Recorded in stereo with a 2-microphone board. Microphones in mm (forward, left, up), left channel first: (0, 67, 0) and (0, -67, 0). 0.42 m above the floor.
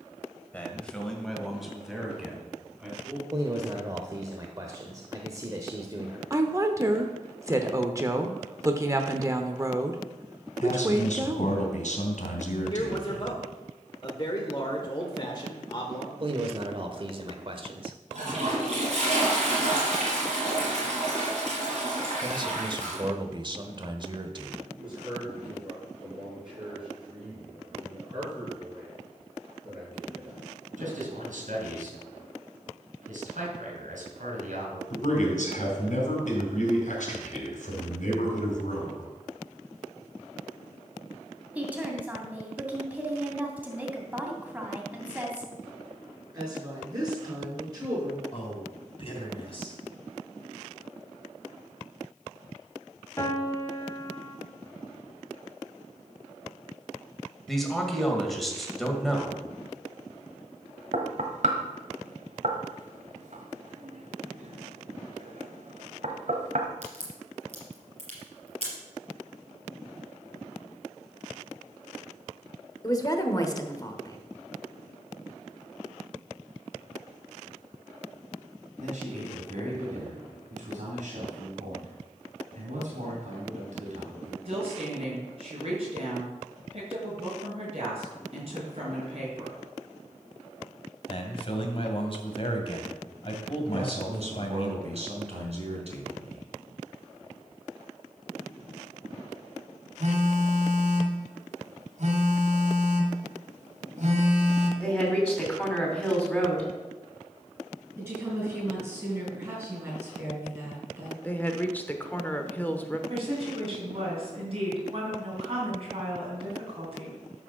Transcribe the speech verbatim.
Then, filling my lungs with air again, I told... Leah was not at all pleased with my questions. I could see that she was doing her... I wonder, said Ojo, looking up and down the road, which way to go? Bartleby sometimes irritating. Here was her vote. A very large, old-fashioned oblong. Leah was not at all pleased with my questions. Classic Mister Bartleby sometimes irritating. It was heard a long-cherished dream in the Harvard way that I gave it. Just as one studies his typewriter as a part of the opera. The Brigands have never been really extricated from the neighborhood of Rome. He turns on me, looking pitying enough to make a body cry, and says, as by this time the children... Oh, bitterness. These archaeologists don't know. It was rather moist in the fall. Then she ate a very good dinner, which was on a shelf in the corner. And once more, I moved up to the top of it. Still standing, she reached down, picked up a book from her desk, and took from it a paper. Then, filling my lungs with air again, I pulled myself as my Bartleby sometimes irritated me. They had reached the corner of Hills Road. Had you come a few months sooner, perhaps you might spare me that. that. They had reached the corner of Hills Road. Her situation was, indeed, one of no common trial and difficulty.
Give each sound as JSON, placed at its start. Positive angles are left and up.
{"t": 0.5, "sound": "a man speaking", "side_deg": 10, "distance_m": 1.9}
{"t": 3.3, "sound": "a man speaking", "side_deg": -25, "distance_m": 1.1}
{"t": 6.3, "sound": "a woman speaking", "side_deg": -25, "distance_m": 0.9}
{"t": 10.6, "sound": "a man speaking", "side_deg": 65, "distance_m": 3.0}
{"t": 12.7, "sound": "a man speaking", "side_deg": 35, "distance_m": 1.5}
{"t": 16.2, "sound": "a man speaking", "side_deg": -40, "distance_m": 1.5}
{"t": 18.1, "sound": "a toilet flushing", "side_deg": -55, "distance_m": 5.0}
{"t": 22.2, "sound": "a man speaking", "side_deg": -35, "distance_m": 1.2}
{"t": 24.7, "sound": "a man speaking", "side_deg": -40, "distance_m": 5.5}
{"t": 30.8, "sound": "a man speaking", "side_deg": -70, "distance_m": 4.5}
{"t": 34.9, "sound": "a man speaking", "side_deg": 65, "distance_m": 4.0}
{"t": 41.5, "sound": "a woman speaking", "side_deg": -10, "distance_m": 2.5}
{"t": 46.3, "sound": "a woman speaking", "side_deg": -30, "distance_m": 5.5}
{"t": 48.3, "sound": "a man speaking", "side_deg": 45, "distance_m": 3.5}
{"t": 53.2, "sound": "a piano", "side_deg": 20, "distance_m": 1.5}
{"t": 57.5, "sound": "a man speaking", "side_deg": 0, "distance_m": 2.5}
{"t": 60.9, "sound": "knocking", "side_deg": -65, "distance_m": 1.4}
{"t": 66.8, "sound": "a crack", "side_deg": -50, "distance_m": 3.5}
{"t": 72.8, "sound": "a woman speaking", "side_deg": 25, "distance_m": 1.3}
{"t": 78.8, "sound": "a man speaking", "side_deg": -65, "distance_m": 3.5}
{"t": 84.5, "sound": "a woman speaking", "side_deg": -50, "distance_m": 6.0}
{"t": 91.1, "sound": "a man speaking", "side_deg": 45, "distance_m": 1.9}
{"t": 93.7, "sound": "a man speaking", "side_deg": -50, "distance_m": 3.0}
{"t": 100.0, "sound": "a phone buzzing", "side_deg": -65, "distance_m": 2.0}
{"t": 104.8, "sound": "a woman speaking", "side_deg": 5, "distance_m": 3.0}
{"t": 108.0, "sound": "a woman speaking", "side_deg": -20, "distance_m": 5.5}
{"t": 111.2, "sound": "a woman speaking", "side_deg": 10, "distance_m": 1.0}
{"t": 113.1, "sound": "a woman speaking", "side_deg": -45, "distance_m": 4.5}